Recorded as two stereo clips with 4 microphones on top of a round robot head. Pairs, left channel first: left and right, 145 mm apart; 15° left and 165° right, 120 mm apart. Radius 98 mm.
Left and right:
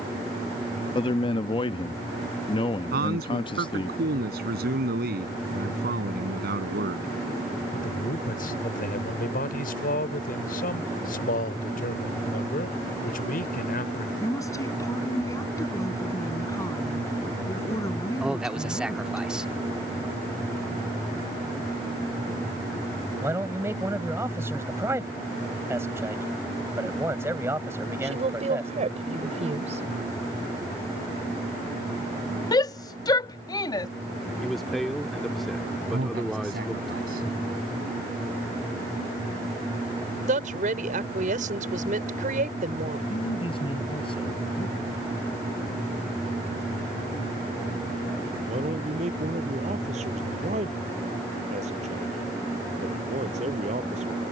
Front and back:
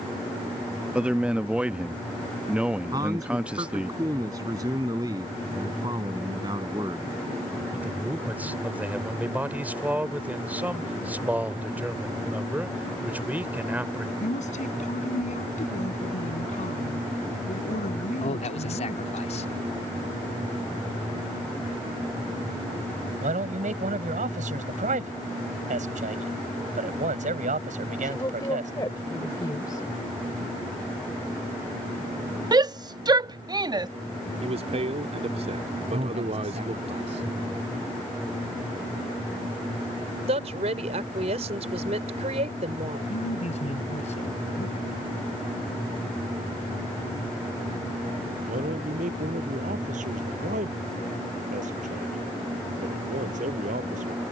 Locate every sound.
0.9 s a man speaking: 120° left
2.9 s a man speaking: 100° right
7.7 s a man speaking: 120° left
14.2 s a woman speaking: 25° left
18.2 s a man speaking: 5° right
23.2 s a man speaking: 165° right
28.0 s a woman speaking: 55° right
32.5 s a shout: 150° left
34.4 s a man speaking: straight behind
35.9 s a man speaking: 115° right
40.3 s a woman speaking: 125° right
43.1 s a man speaking: 40° left
48.5 s a man speaking: 140° right